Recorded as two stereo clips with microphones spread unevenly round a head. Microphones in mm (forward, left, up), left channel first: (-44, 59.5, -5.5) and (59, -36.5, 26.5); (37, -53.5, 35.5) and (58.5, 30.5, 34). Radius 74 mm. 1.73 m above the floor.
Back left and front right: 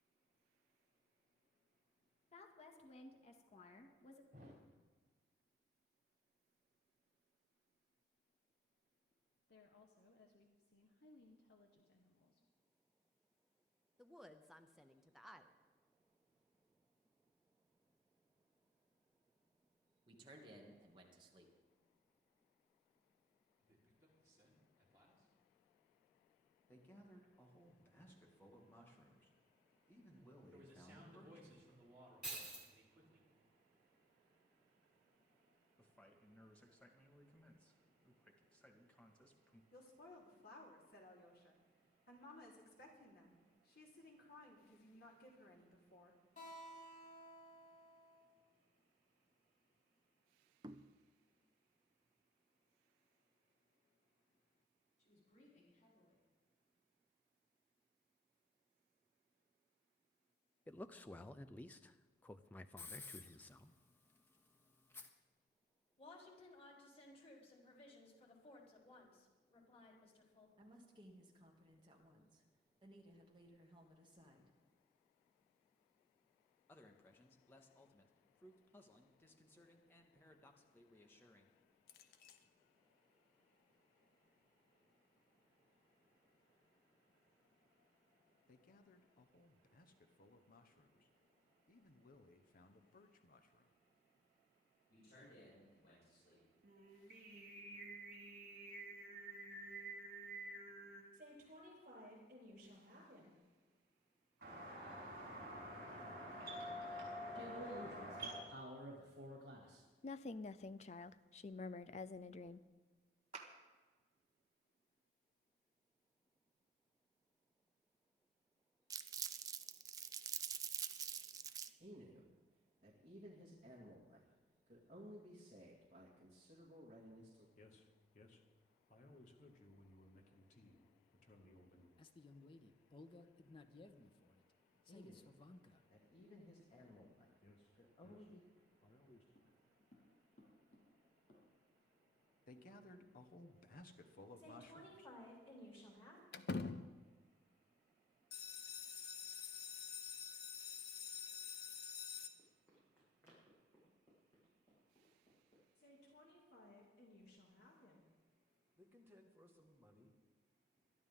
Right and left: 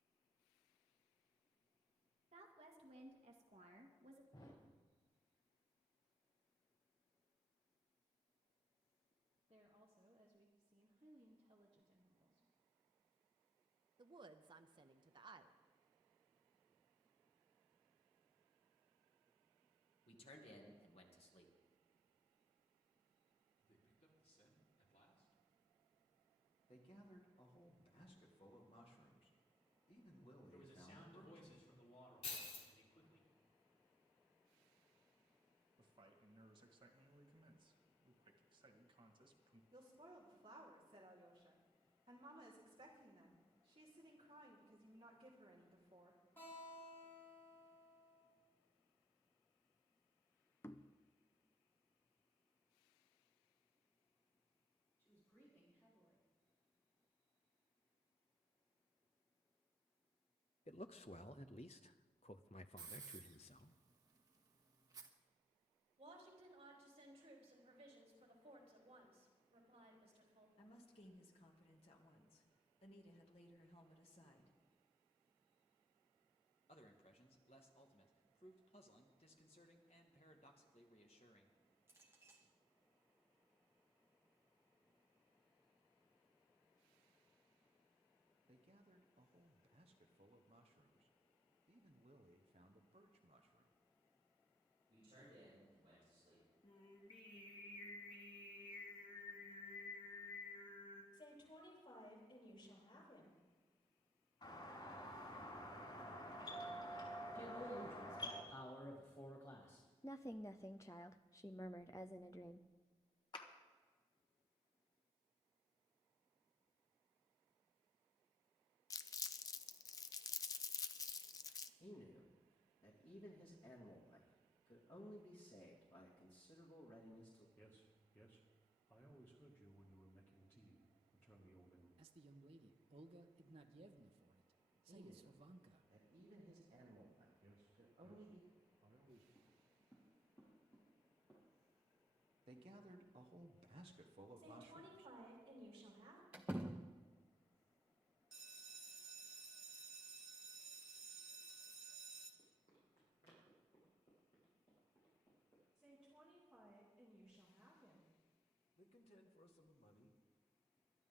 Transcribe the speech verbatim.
Southwest Wind, Esquire was a They're also, as we've seen, highly intelligent animals. The woods I'm sending to the island. We turned in and went to sleep. They picked up the scent at last? They gathered a whole basket full of mushrooms. Even Willie There was a sound of voices from the water, and they quickly. The fight and nervous excitement recommenced. A quick, excited contest between. You'll spoil the flowers, said Alyosha. And Mama is expecting them. She is sitting crying because you did not give her any before. She was grieving heavily. It looks well, at least, quoth my father to himself. Washington ought to send troops and provisions for the forts at once, replied Mister Fulton. I must gain his confidence at once. Anita had laid her helmet aside. Other impressions, less ultimate, proved puzzling, disconcerting, and paradoxically reassuring. They gathered a whole basket full of mushrooms. Even Willie found a birch mushroom. We turned in and went to sleep. Say twenty-five and you shall have him. Divulge the power of the four glass. Nothing, nothing, child, she murmured as in a dream. He knew that even his animal life could only be saved by a considerable readiness to... Yes, yes. I always heard you when you were making tea, returned the old man. As the young lady, Olga Ignatyevna, for it. Say this for Vanka. That even his animal life yes, could only yes. be... I always... They gathered a whole basket full of Say mushrooms. Say twenty-five and you shall have... and you shall have him. Be content for a sum of money.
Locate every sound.
2.3 s a woman speaking: 90° left, 1.9 m
4.3 s a thud: 70° right, 4 m
9.5 s a woman speaking: 125° left, 1.3 m
14.0 s a woman speaking: 45° left, 0.7 m
20.1 s a man speaking: 105° right, 2.5 m
23.6 s a man speaking: 115° right, 4 m
26.7 s a man speaking: 145° right, 2.5 m
30.5 s a man speaking: 120° right, 5 m
32.2 s breaking glass: 120° right, 2 m
35.8 s a man speaking: 50° left, 1.8 m
39.7 s a woman speaking: 115° left, 4 m
46.4 s a guitar: straight behind, 8 m
50.6 s knocking: 55° right, 0.6 m
55.0 s a woman speaking: straight behind, 6 m
60.7 s a man speaking: 140° right, 0.7 m
62.8 s a hiss: 55° left, 1.1 m
66.0 s a woman speaking: 85° left, 3.5 m
70.6 s a woman speaking: 105° right, 2.5 m
76.7 s a man speaking: 140° right, 1.5 m
81.9 s a clink: 145° left, 1.1 m
88.5 s a man speaking: 105° left, 1.1 m
94.9 s a man speaking: 115° left, 7 m
96.6 s singing: 75° right, 2 m
101.1 s a woman speaking: 75° right, 7.5 m
104.4 s a doorbell: 75° right, 5.5 m
107.3 s a man speaking: 55° right, 2.5 m
110.0 s a woman speaking: 170° right, 0.6 m
113.3 s a clap: 85° right, 1.5 m
118.9 s crumpling: 75° right, 0.5 m
121.8 s a man speaking: 85° right, 2.5 m
127.6 s a man speaking: straight behind, 2 m
132.0 s a man speaking: 75° left, 1.1 m
134.9 s a man speaking: 85° left, 2 m
137.4 s a man speaking: 90° left, 1.7 m
139.3 s footsteps: 170° right, 2.5 m; by 143.2 s 175° left, 5 m
142.5 s a man speaking: 110° left, 1.5 m
144.4 s a woman speaking: 80° left, 3.5 m
146.3 s a door slam: 150° left, 0.7 m
148.3 s a bell: 160° left, 1.2 m
152.4 s running footsteps: 135° right, 5.5 m; by 155.6 s 165° right, 8.5 m
155.8 s a woman speaking: 160° left, 2.5 m
158.8 s a man speaking: 120° right, 1.8 m